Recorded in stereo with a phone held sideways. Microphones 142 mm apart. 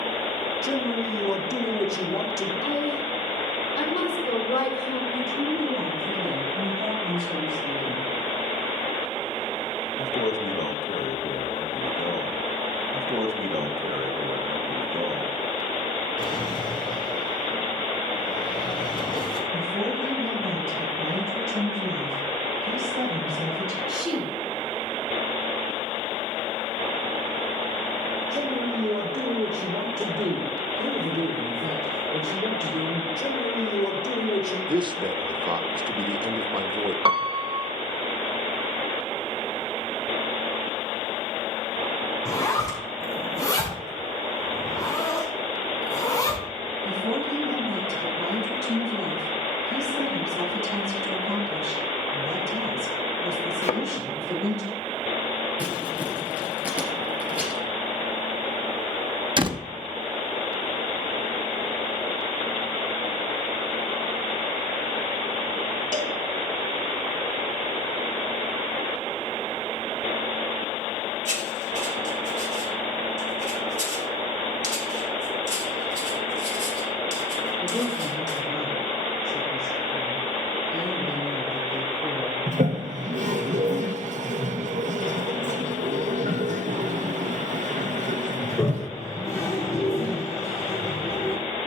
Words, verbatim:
Generally, you are doing what you want to. I, I must go right home. You truly like today. We thought we so silly. Afterwards, we don't care where we go. Afterwards, we don't care where we go. Before he knew about her right return to life, he said himself a she. Generally, you are doing what you want to do. Overdoing, in fact, what you want to do. Generally, you are doing what you... This, then, I thought, was to be the end of my voyage. Before he went back to the wide routine of life, he set himself a task to accomplish, and that task was the solution of the winter.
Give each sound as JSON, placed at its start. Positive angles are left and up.
{"t": 0.6, "sound": "a man speaking", "side_deg": 25, "distance_m": 1.7}
{"t": 2.6, "sound": "a woman speaking", "side_deg": 55, "distance_m": 2.5}
{"t": 5.1, "sound": "a woman speaking", "side_deg": -75, "distance_m": 5.0}
{"t": 10.0, "sound": "a man speaking", "side_deg": 55, "distance_m": 1.2}
{"t": 12.9, "sound": "a man speaking", "side_deg": -50, "distance_m": 1.4}
{"t": 16.2, "sound": "a drawer", "side_deg": 35, "distance_m": 2.0}
{"t": 19.5, "sound": "a woman speaking", "side_deg": -65, "distance_m": 6.0}
{"t": 23.9, "sound": "a woman speaking", "side_deg": -5, "distance_m": 3.5}
{"t": 28.3, "sound": "a man speaking", "side_deg": -65, "distance_m": 2.5}
{"t": 33.2, "sound": "a man speaking", "side_deg": 70, "distance_m": 4.0}
{"t": 34.7, "sound": "a man speaking", "side_deg": -35, "distance_m": 0.9}
{"t": 37.0, "sound": "a piano", "side_deg": -40, "distance_m": 0.6}
{"t": 42.2, "sound": "a zipper", "side_deg": 25, "distance_m": 5.0}
{"t": 46.8, "sound": "a woman speaking", "side_deg": -55, "distance_m": 4.5}
{"t": 53.6, "sound": "a thud", "side_deg": 55, "distance_m": 0.6}
{"t": 55.6, "sound": "crumpling", "side_deg": -10, "distance_m": 2.5}
{"t": 59.4, "sound": "a door slam", "side_deg": -35, "distance_m": 0.8}
{"t": 65.9, "sound": "a cowbell", "side_deg": -70, "distance_m": 1.4}
{"t": 71.2, "sound": "writing", "side_deg": -65, "distance_m": 2.5}
{"t": 77.6, "sound": "a woman speaking", "side_deg": 5, "distance_m": 1.9}
{"t": 82.5, "sound": "a toilet flushing", "side_deg": -65, "distance_m": 0.6}
{"t": 88.4, "sound": "a toilet flushing", "side_deg": 20, "distance_m": 3.0}